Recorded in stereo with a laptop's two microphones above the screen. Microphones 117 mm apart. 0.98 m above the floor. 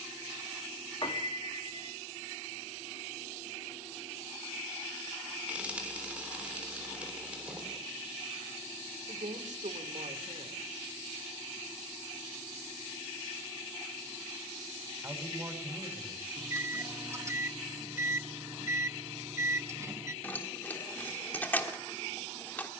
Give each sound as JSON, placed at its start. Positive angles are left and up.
{"t": 1.0, "sound": "a piano", "side_deg": 40, "distance_m": 2.5}
{"t": 5.5, "sound": "frying", "side_deg": -10, "distance_m": 3.5}
{"t": 9.1, "sound": "a woman speaking", "side_deg": -75, "distance_m": 3.0}
{"t": 15.0, "sound": "a man speaking", "side_deg": -20, "distance_m": 6.0}
{"t": 16.4, "sound": "a microwave", "side_deg": -20, "distance_m": 0.8}
{"t": 20.2, "sound": "keys jangling", "side_deg": 15, "distance_m": 1.3}